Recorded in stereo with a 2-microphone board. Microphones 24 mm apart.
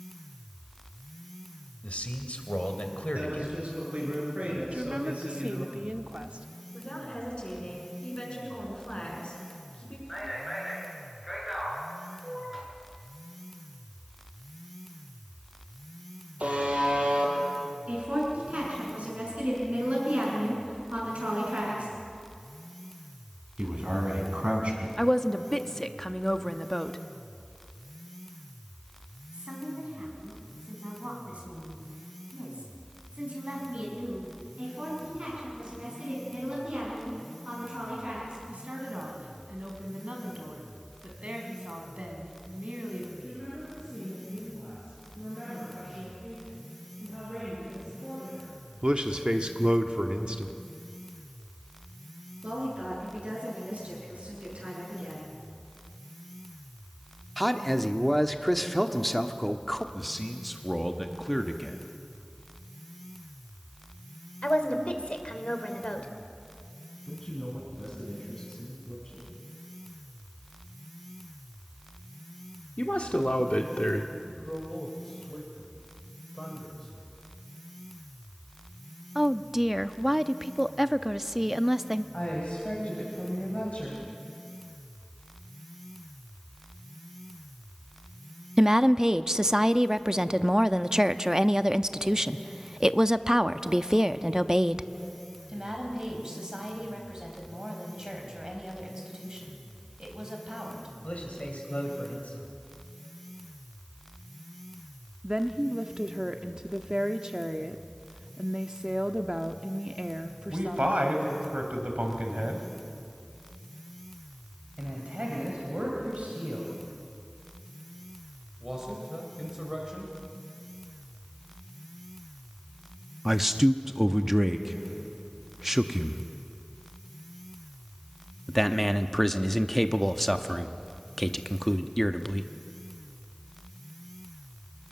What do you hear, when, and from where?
1.8 s a man speaking: 70° left (ahead or behind), 2.5 m
3.1 s a man speaking: 75° right (ahead or behind), 8 m
4.7 s a woman speaking: 55° right (ahead or behind), 1.4 m
6.7 s a woman speaking: 45° left (ahead or behind), 7 m
10.1 s a man speaking: 5° right (ahead or behind), 9 m
16.4 s a buzzer: 80° right, 4.5 m
17.9 s a woman speaking: 65° right (ahead or behind), 7.5 m
23.6 s a man speaking: 55° right (ahead or behind), 5 m
25.0 s a woman speaking: 20° left (ahead or behind), 0.9 m
29.3 s a woman speaking: 75° right (ahead or behind), 4.5 m
34.6 s a woman speaking: 60° right (ahead or behind), 7.5 m
38.5 s a woman speaking: 70° right (ahead or behind), 4 m
43.2 s a woman speaking: 10° right (ahead or behind), 9 m
48.8 s a man speaking: 45° right (ahead or behind), 1.2 m
52.4 s a woman speaking: 65° right (ahead or behind), 9.5 m
57.4 s a man speaking: 10° left (ahead or behind), 1.1 m
59.9 s a man speaking: centre (ahead or behind), 1.1 m
64.4 s a woman speaking: 55° left (ahead or behind), 2.5 m
67.0 s a man speaking: 25° left (ahead or behind), 4.5 m
72.8 s a man speaking: 60° left (ahead or behind), 1.3 m
74.1 s a man speaking: 25° left (ahead or behind), 3 m
79.2 s a woman speaking: 15° right (ahead or behind), 0.6 m
82.1 s a woman speaking: 50° left (ahead or behind), 4 m
88.6 s a woman speaking: 25° right (ahead or behind), 0.6 m
95.5 s a woman speaking: 35° right (ahead or behind), 4.5 m
101.0 s a man speaking: 70° left (ahead or behind), 3.5 m
105.2 s a woman speaking: 35° right (ahead or behind), 0.8 m
110.5 s a man speaking: 75° right (ahead or behind), 3.5 m
114.8 s a man speaking: 75° right (ahead or behind), 3 m
118.6 s a man speaking: 20° right (ahead or behind), 3.5 m
123.2 s a man speaking: 15° right (ahead or behind), 0.8 m
128.5 s a man speaking: 15° left (ahead or behind), 0.8 m